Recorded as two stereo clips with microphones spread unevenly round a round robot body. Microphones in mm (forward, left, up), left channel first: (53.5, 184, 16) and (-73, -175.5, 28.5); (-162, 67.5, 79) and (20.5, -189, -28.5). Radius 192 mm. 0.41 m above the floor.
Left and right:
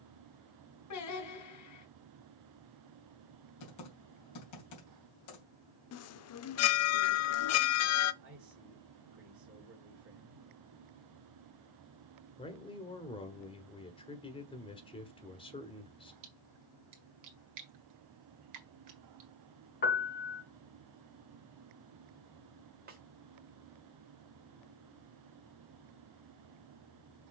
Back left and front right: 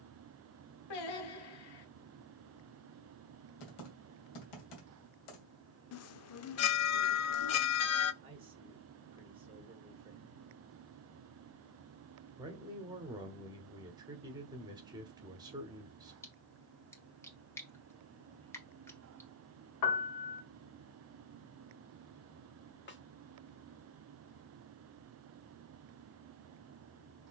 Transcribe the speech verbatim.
Rightly or wrongly, we attributed the mischief to a certain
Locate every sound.
0.9 s singing: 115° left, 2.5 m
3.6 s typing on a keyboard: 110° left, 3 m
5.9 s a chime: 80° left, 0.5 m
8.2 s a man speaking: 75° right, 1.6 m
12.4 s a man speaking: straight ahead, 1.3 m
16.2 s a splash: 140° right, 2 m
19.8 s a piano: 120° left, 1.2 m
22.9 s a snare drum: 170° right, 1.6 m